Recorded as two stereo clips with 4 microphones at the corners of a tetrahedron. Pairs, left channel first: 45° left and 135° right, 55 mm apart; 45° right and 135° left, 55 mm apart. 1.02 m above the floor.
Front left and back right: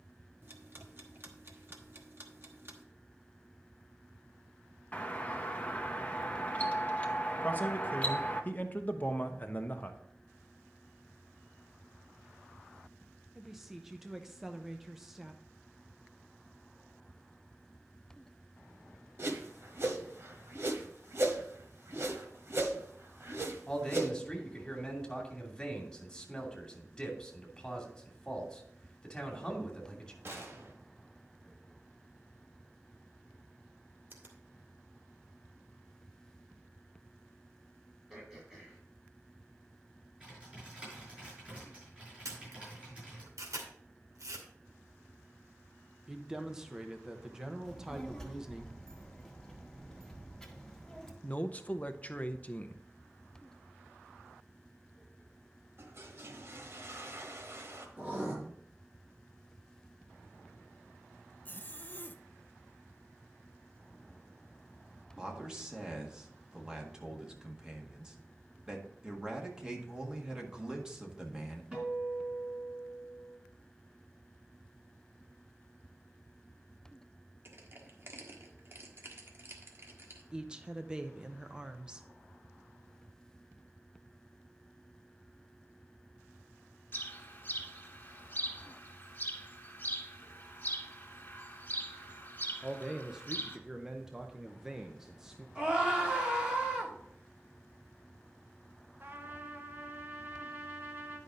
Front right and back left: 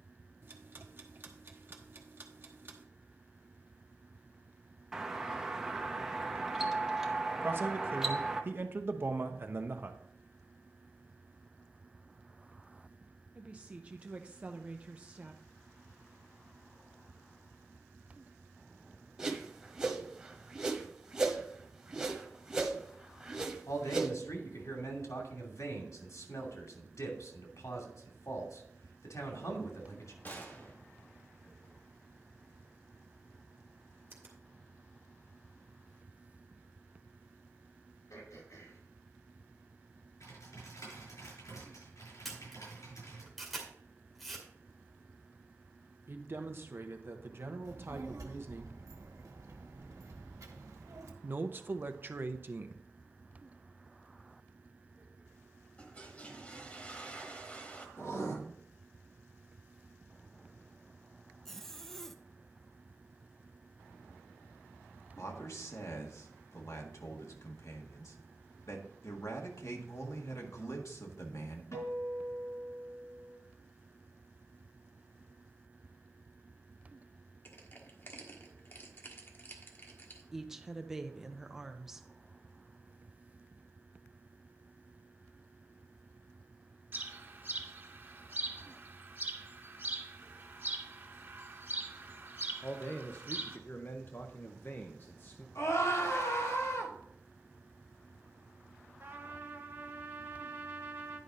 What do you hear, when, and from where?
0.4 s ticking: 175° right, 1.1 m
1.9 s a whoosh: 85° right, 1.3 m
4.9 s a doorbell: 70° left, 1.0 m
7.4 s a man speaking: 100° left, 0.9 m
13.3 s a woman speaking: 155° left, 0.6 m
19.2 s a whoosh: 150° right, 1.2 m
23.7 s a man speaking: 30° right, 2.5 m
30.2 s a gunshot: 95° right, 1.8 m
34.1 s a finger snap: 175° right, 2.5 m
38.1 s throat clearing: 55° right, 4.5 m
40.2 s typing on a keyboard: 65° right, 5.5 m
42.2 s a camera shutter: 135° right, 2 m
46.1 s a man speaking: 150° left, 1.1 m
47.6 s a child speaking: 125° left, 1.6 m
51.2 s a man speaking: 105° left, 0.6 m
55.8 s a toilet flushing: 105° right, 1.3 m
58.0 s writing: 70° right, 5.5 m
61.5 s a zipper: 35° left, 0.5 m
65.2 s a man speaking: 60° right, 1.7 m
71.7 s a guitar: 65° right, 4 m
77.5 s crushing: 90° right, 1.4 m
80.3 s a woman speaking: 160° right, 0.7 m
86.9 s a bird: 95° left, 1.7 m
92.6 s a man speaking: 60° right, 0.7 m
95.5 s a scream: 65° right, 2.5 m
99.0 s a trumpet: straight behind, 1.2 m